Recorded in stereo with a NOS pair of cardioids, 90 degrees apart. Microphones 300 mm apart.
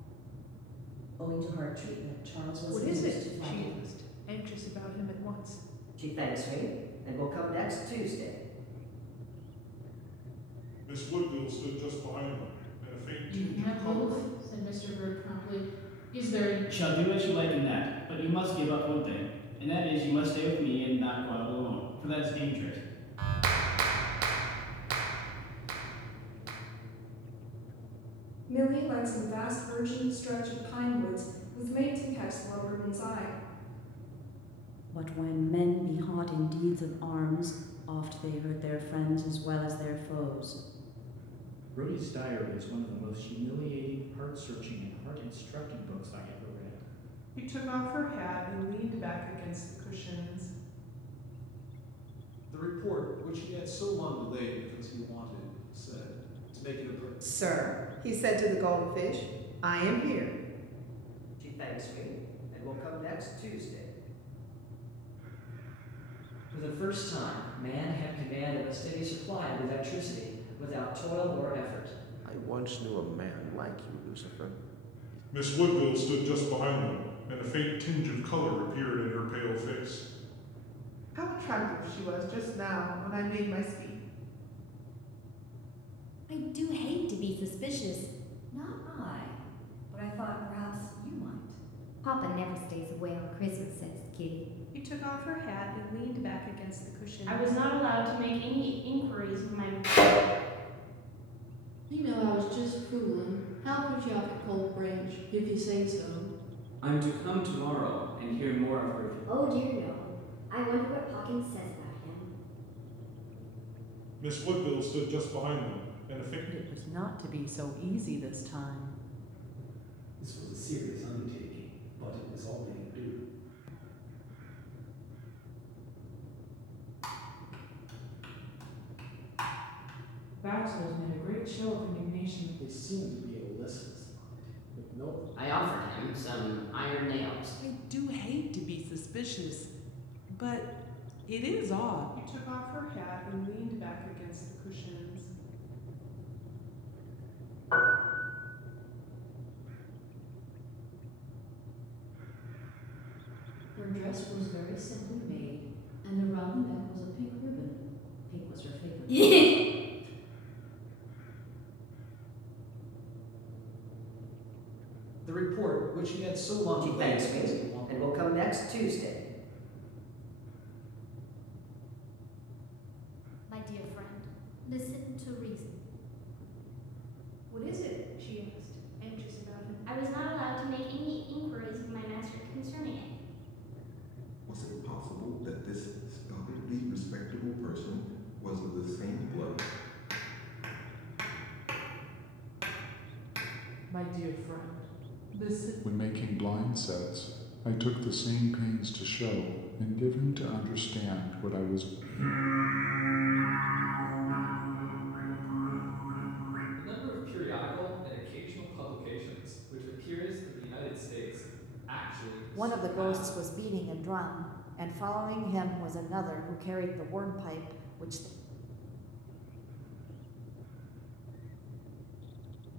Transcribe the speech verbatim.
Owing to heart treatment, Charles was What is it? She asked, anxious about him at once. She thanks me, and will come next Tuesday. Miss Woodville stood just behind them, and a faint You can have both, said Mister Bird promptly. Is there... Shall do as you like in that, but you must give up one thing, and that is you must stay with me and not go out alone, for that is dangerous. Millie likes a vast virgin stretch of pine woods with made to catch Slumberman's eye. But when men be hot in deeds of arms, oft they hurt their friends as well as their foes. Rhodey's Diary is one of the most humiliating, heart-searching, and heart-instructing books I ever read. He took off her hat and leaned back against the cushions. The report, which he had so long delayed because he wanted, said, to make it a purpose. Sir, he said to the goldfish, I am here. She thanks me, and will come next Tuesday. For the first time, man had command of a steady supply of electricity without toil or effort. I once knew a man like you, Lucifer. Miss Woodville stood just behind them, and a faint tinge of color appeared in her pale face. How attractive she was just now when I made my speech. I do hate to be suspicious. Not I, but I thought perhaps you might. Papa never stays away on Christmas, says Kitty. He took off her hat and leaned back against the cushion. I was not allowed to make any inquiries of my... You know, I was just fooling. How put you off at Cold Branch, if you say so? I'm to come tomorrow and hear more of her. Oh dear no. I wonder what Hawkins says about him. Miss Woodville stood just behind them, and a faint... It was not to be so easy this time. This was a serious undertaking, but it was all they could do. Bachelors made a great show of indignation. They seemed to be a listless mind, with no... I offered him some iron nails. I do hate to be suspicious, but it is odd. He took off her hat and leaned back against the cushions. Her dress was very simply made, and around the neck was a pink ribbon. Pink was her favorite. The report, which he had so long... She thanks me, and will come next Tuesday. My dear friend, listen to reason. What is it? She asked, anxious about him. I was not allowed to make any inquiries of my master concerning it. Was it possible that this stolidly respectable person was of the same blood? My dear friend, listen. When making blind sets, I took the same pains to show and give him to understand what I was. The number of periodical and occasional publications which appears in the United States actually. One of the ghosts was beating a drum, and following him was another who carried the hornpipe, which.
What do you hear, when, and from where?
1.2 s a woman speaking: straight ahead, 1.4 m; by 3.7 s 55° right, 2 m
2.7 s a woman speaking: 70° left, 0.8 m
6.0 s a man speaking: 45° right, 1.5 m
10.8 s a man speaking: 65° left, 1.4 m
13.3 s a woman speaking: 60° left, 1.8 m
16.7 s a man speaking: 20° left, 1.9 m
23.2 s a clap: 70° right, 0.6 m
28.5 s a woman speaking: 60° left, 1.8 m
34.9 s a woman speaking: 40° left, 0.6 m
41.8 s a man speaking: 35° right, 1.1 m
47.4 s a woman speaking: 5° left, 1.4 m
52.5 s a man speaking: 70° left, 1.1 m
57.2 s a woman speaking: 40° right, 0.7 m
61.4 s a man speaking: 70° left, 1.4 m
66.5 s a man speaking: 25° left, 1.1 m
72.2 s a man speaking: 60° right, 0.5 m
75.3 s a man speaking: 50° left, 1.1 m
81.2 s a woman speaking: 10° right, 1.3 m
86.3 s a woman speaking: 25° left, 0.7 m
88.5 s a woman speaking: 5° left, 1.7 m
92.0 s a woman speaking: 60° left, 0.6 m
94.7 s a woman speaking: 30° left, 0.8 m
97.3 s a woman speaking: 45° right, 1.8 m
99.8 s a thud: 35° left, 1.9 m
101.9 s a woman speaking: 45° right, 1.3 m
106.8 s a man speaking: 60° right, 1.5 m
109.3 s a woman speaking: 35° right, 1.4 m
114.2 s a man speaking: 25° right, 1.2 m
116.5 s a woman speaking: 5° right, 0.5 m
120.2 s a man speaking: 50° right, 1.9 m
127.0 s typing on a keyboard: 10° left, 1.3 m
130.4 s a woman speaking: 60° left, 1.0 m
132.6 s a man speaking: 20° right, 1.2 m
135.4 s a man speaking: 60° left, 1.1 m
137.6 s a woman speaking: 55° left, 0.5 m
142.2 s a woman speaking: 15° left, 1.1 m
147.7 s a piano: 15° left, 1.0 m
153.8 s a woman speaking: 35° left, 1.4 m
159.1 s a giggle: 35° left, 0.8 m
165.2 s a man speaking: straight ahead, 1.5 m
166.8 s a man speaking: 65° right, 1.2 m
173.5 s a woman speaking: 70° left, 0.8 m
177.5 s a woman speaking: 65° right, 1.0 m
179.9 s a woman speaking: 60° right, 1.5 m
184.5 s a man speaking: 45° left, 1.2 m
189.6 s hammering: 20° right, 1.0 m
193.9 s a woman speaking: 30° right, 0.5 m
195.8 s a man speaking: 15° left, 0.6 m
202.0 s singing: 40° right, 1.8 m
206.8 s a man speaking: 65° right, 1.1 m
212.6 s a woman speaking: 10° right, 0.5 m